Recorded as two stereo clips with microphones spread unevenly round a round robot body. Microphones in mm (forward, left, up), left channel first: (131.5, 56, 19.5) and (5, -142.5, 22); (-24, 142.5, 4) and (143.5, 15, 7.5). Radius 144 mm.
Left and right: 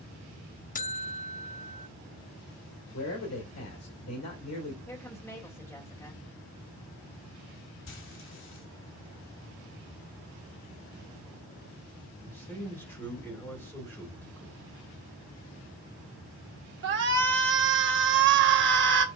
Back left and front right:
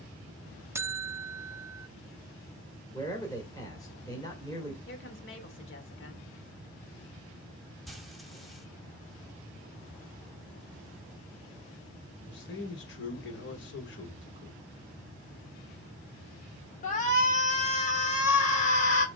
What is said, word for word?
Wherever they pass, they not merely... Here comes Mabel, Sir Jessica. The same is true in our social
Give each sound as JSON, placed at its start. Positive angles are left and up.
{"t": 0.8, "sound": "a buzzer", "azimuth_deg": 35, "distance_m": 0.7}
{"t": 2.9, "sound": "a man speaking", "azimuth_deg": 70, "distance_m": 2.5}
{"t": 4.9, "sound": "a woman speaking", "azimuth_deg": 135, "distance_m": 2.0}
{"t": 7.9, "sound": "frying", "azimuth_deg": 55, "distance_m": 2.0}
{"t": 12.2, "sound": "a man speaking", "azimuth_deg": 135, "distance_m": 2.0}
{"t": 16.8, "sound": "a shout", "azimuth_deg": -160, "distance_m": 1.6}